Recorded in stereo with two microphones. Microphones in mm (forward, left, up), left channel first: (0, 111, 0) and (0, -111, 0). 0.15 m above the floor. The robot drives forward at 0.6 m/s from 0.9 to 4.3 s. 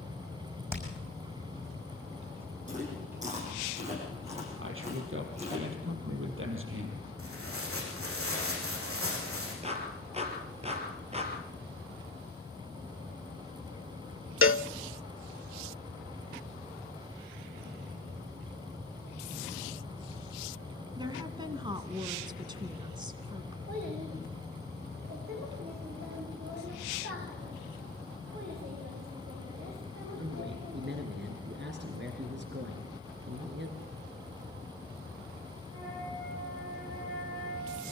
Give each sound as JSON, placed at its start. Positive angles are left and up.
{"t": 0.7, "sound": "hammering", "side_deg": -10, "distance_m": 5.5}
{"t": 2.7, "sound": "chewing", "side_deg": -35, "distance_m": 7.5}
{"t": 4.6, "sound": "a man speaking", "side_deg": -65, "distance_m": 3.5}
{"t": 7.2, "sound": "tearing paper", "side_deg": -80, "distance_m": 6.5}
{"t": 9.6, "sound": "a clap", "side_deg": -30, "distance_m": 3.5}
{"t": 14.4, "sound": "a cowbell", "side_deg": 65, "distance_m": 0.5}
{"t": 21.0, "sound": "a woman speaking", "side_deg": -20, "distance_m": 1.2}
{"t": 23.7, "sound": "a child speaking", "side_deg": -75, "distance_m": 6.0}
{"t": 30.1, "sound": "a man speaking", "side_deg": -55, "distance_m": 2.5}
{"t": 35.7, "sound": "a flute", "side_deg": -80, "distance_m": 10.0}